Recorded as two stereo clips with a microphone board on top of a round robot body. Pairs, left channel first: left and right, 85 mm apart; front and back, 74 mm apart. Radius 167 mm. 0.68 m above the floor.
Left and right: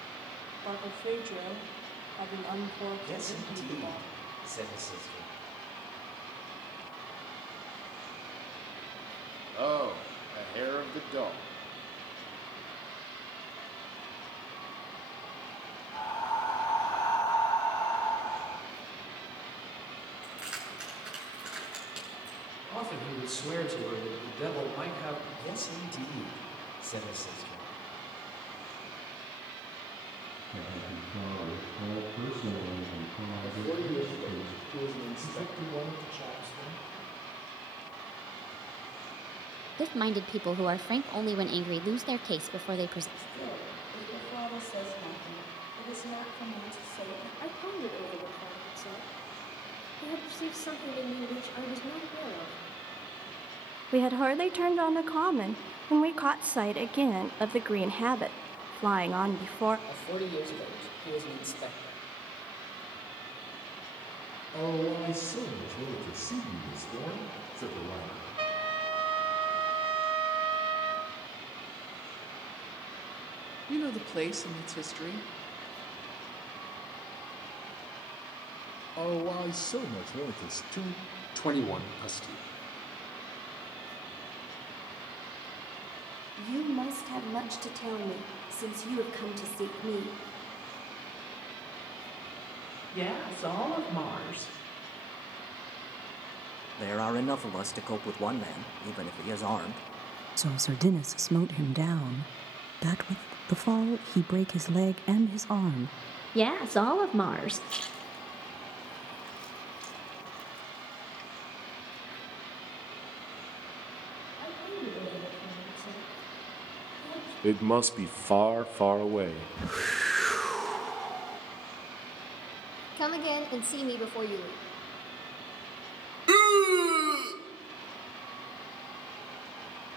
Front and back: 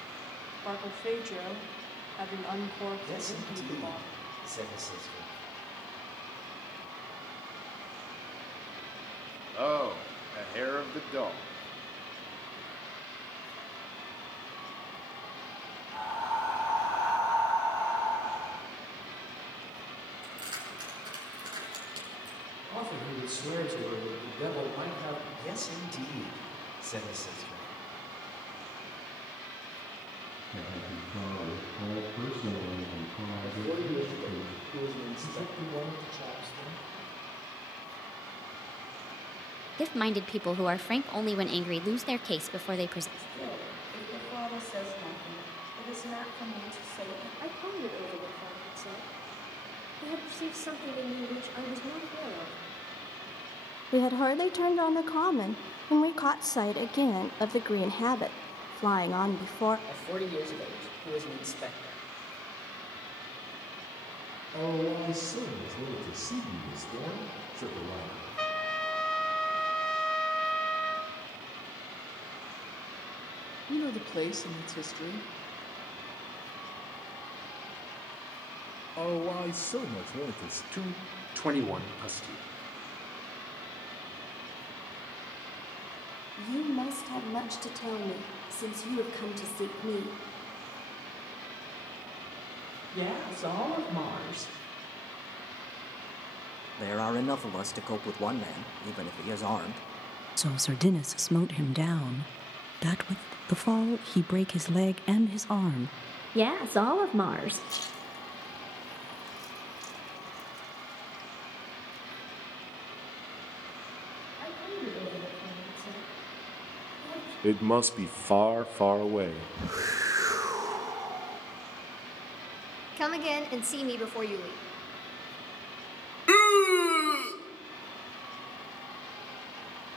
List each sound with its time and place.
0.6 s a woman speaking: 100° right, 3 m
3.0 s a man speaking: 150° right, 5.5 m
9.5 s a man speaking: 105° right, 1.5 m
15.9 s breathing: 130° left, 7.5 m
20.2 s keys jangling: 170° right, 8.5 m
22.7 s a man speaking: 175° left, 5.5 m
25.4 s a man speaking: 80° left, 5.5 m
30.5 s a man speaking: 110° right, 7.5 m
33.4 s a man speaking: 145° left, 2.5 m
35.2 s a man speaking: 155° right, 4.5 m
39.8 s a woman speaking: 90° right, 0.7 m
43.2 s a woman speaking: 80° left, 6.5 m
47.4 s a woman speaking: 130° left, 3 m
53.9 s a woman speaking: 20° right, 0.8 m
59.9 s a man speaking: 80° left, 3.5 m
64.5 s a man speaking: 150° left, 9.5 m
68.4 s a trumpet: 80° right, 2 m
73.7 s a woman speaking: straight ahead, 1.8 m
79.0 s a man speaking: 60° left, 1.1 m
80.7 s a man speaking: 115° left, 2.0 m
86.4 s a woman speaking: 40° right, 1.9 m
92.9 s a woman speaking: 160° left, 6 m
96.8 s a man speaking: 35° left, 1.3 m
100.4 s a woman speaking: 90° right, 0.5 m
106.3 s a woman speaking: 155° left, 1.2 m
107.7 s a splash: 15° left, 1.8 m
114.4 s a woman speaking: 75° left, 5 m
117.4 s a man speaking: 140° right, 0.9 m
119.6 s a whoosh: 175° left, 1.2 m
123.0 s a woman speaking: 95° left, 1.5 m
126.3 s a scream: 65° right, 2 m